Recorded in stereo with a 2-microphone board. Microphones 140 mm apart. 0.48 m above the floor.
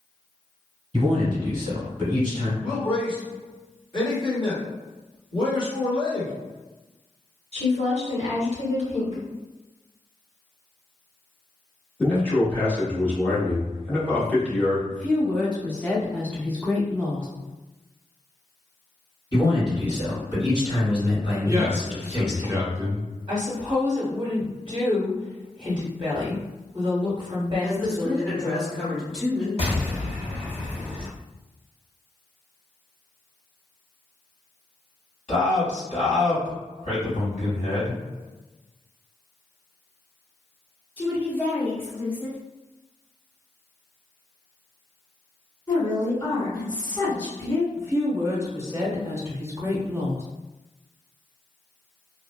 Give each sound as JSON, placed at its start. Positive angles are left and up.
{"t": 0.9, "sound": "a man speaking", "side_deg": -30, "distance_m": 1.1}
{"t": 2.6, "sound": "a man speaking", "side_deg": 35, "distance_m": 1.5}
{"t": 7.5, "sound": "a woman speaking", "side_deg": 55, "distance_m": 1.4}
{"t": 12.0, "sound": "a man speaking", "side_deg": 10, "distance_m": 1.0}
{"t": 14.9, "sound": "a woman speaking", "side_deg": 10, "distance_m": 0.7}
{"t": 19.3, "sound": "a man speaking", "side_deg": 40, "distance_m": 2.0}
{"t": 21.4, "sound": "a man speaking", "side_deg": -20, "distance_m": 0.8}
{"t": 23.3, "sound": "a woman speaking", "side_deg": -35, "distance_m": 0.8}
{"t": 27.6, "sound": "a man speaking", "side_deg": 15, "distance_m": 1.1}
{"t": 29.6, "sound": "an explosion", "side_deg": 50, "distance_m": 1.0}
{"t": 35.3, "sound": "a man speaking", "side_deg": 60, "distance_m": 1.8}
{"t": 41.0, "sound": "a woman speaking", "side_deg": 15, "distance_m": 1.2}
{"t": 45.7, "sound": "a woman speaking", "side_deg": 25, "distance_m": 1.4}
{"t": 47.8, "sound": "a woman speaking", "side_deg": -20, "distance_m": 0.9}